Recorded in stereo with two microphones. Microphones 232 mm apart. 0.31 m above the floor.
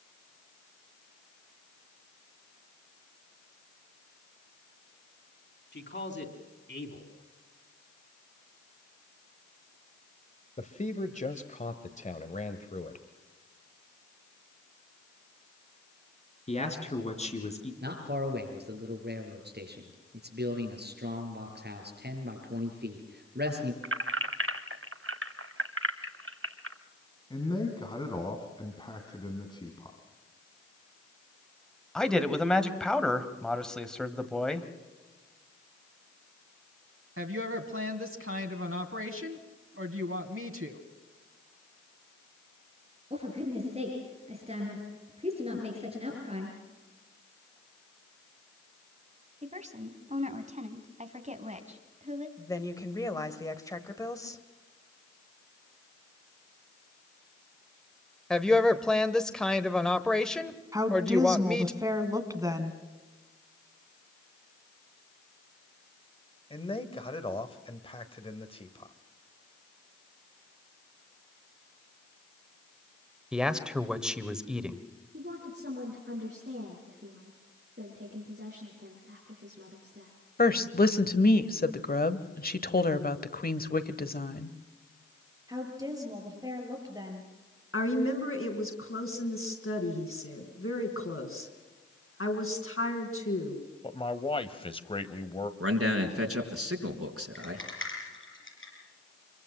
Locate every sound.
5.7 s a man speaking: 50° left (ahead or behind), 3.5 m
10.6 s a man speaking: 30° left (ahead or behind), 1.3 m
16.5 s a man speaking: 30° left (ahead or behind), 3.5 m
17.8 s a man speaking: 45° right (ahead or behind), 5.5 m
23.8 s keys jangling: 60° right (ahead or behind), 1.1 m
27.3 s a man speaking: 20° left (ahead or behind), 2.5 m
31.9 s a man speaking: 5° left (ahead or behind), 1.7 m
37.2 s a woman speaking: 65° right (ahead or behind), 2 m
43.1 s a woman speaking: 25° right (ahead or behind), 5.5 m
49.4 s a woman speaking: 30° right (ahead or behind), 2.5 m
52.4 s a woman speaking: 15° left (ahead or behind), 1.7 m
58.3 s a woman speaking: 5° left (ahead or behind), 1.0 m
60.7 s a woman speaking: 15° right (ahead or behind), 2.5 m
66.5 s a man speaking: 25° left (ahead or behind), 1.5 m
73.3 s a man speaking: 5° right (ahead or behind), 1.4 m
75.1 s a woman speaking: 50° right (ahead or behind), 5 m
80.4 s a woman speaking: 40° left (ahead or behind), 1.2 m
85.5 s a woman speaking: 15° right (ahead or behind), 6.5 m
87.7 s a woman speaking: 65° left (ahead or behind), 4 m
93.8 s a man speaking: 25° left (ahead or behind), 1.4 m
95.6 s a man speaking: 75° right (ahead or behind), 3.5 m
97.3 s a rattle: 60° left (ahead or behind), 6.5 m